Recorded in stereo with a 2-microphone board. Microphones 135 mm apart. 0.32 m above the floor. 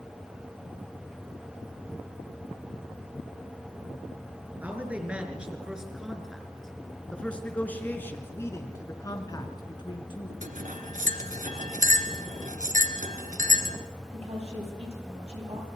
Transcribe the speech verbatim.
How had they managed the first contact, the first negotiations leading to the compact between two people? Because she was eating, she ought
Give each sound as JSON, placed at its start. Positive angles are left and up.
{"t": 4.6, "sound": "a man speaking", "side_deg": -10, "distance_m": 5.0}
{"t": 10.4, "sound": "cutlery clinking", "side_deg": -75, "distance_m": 2.5}
{"t": 14.1, "sound": "a woman speaking", "side_deg": -45, "distance_m": 8.5}